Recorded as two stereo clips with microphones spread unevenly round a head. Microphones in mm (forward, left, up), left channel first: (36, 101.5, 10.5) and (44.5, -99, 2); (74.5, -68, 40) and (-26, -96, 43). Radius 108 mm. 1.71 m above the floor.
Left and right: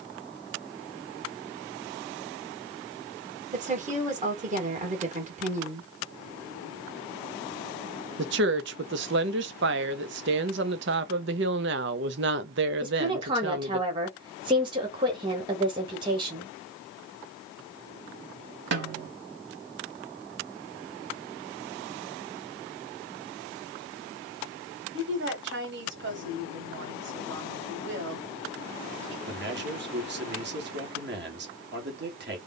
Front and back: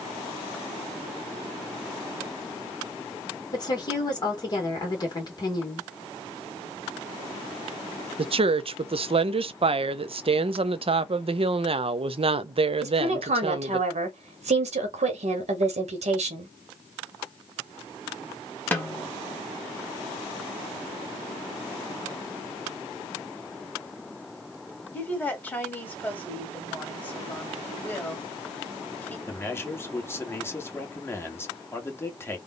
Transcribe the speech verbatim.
But Sir Hugh was altogether of a different opinion. The church with the slender spire that stands on the top of the hill now was not there His then. His prudent conduct, however, seems to acquit him of this imputation. Give you that Chinese puzzle you've been wanting so long, if you will. The measures which Synesis recommends are the dictate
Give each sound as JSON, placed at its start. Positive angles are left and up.
{"t": 3.5, "sound": "a woman speaking", "azimuth_deg": -35, "distance_m": 1.6}
{"t": 8.2, "sound": "a woman speaking", "azimuth_deg": -130, "distance_m": 0.6}
{"t": 12.8, "sound": "a woman speaking", "azimuth_deg": -160, "distance_m": 1.3}
{"t": 18.7, "sound": "a snare drum", "azimuth_deg": -60, "distance_m": 1.8}
{"t": 24.9, "sound": "a woman speaking", "azimuth_deg": -60, "distance_m": 1.9}
{"t": 29.3, "sound": "a man speaking", "azimuth_deg": -50, "distance_m": 1.5}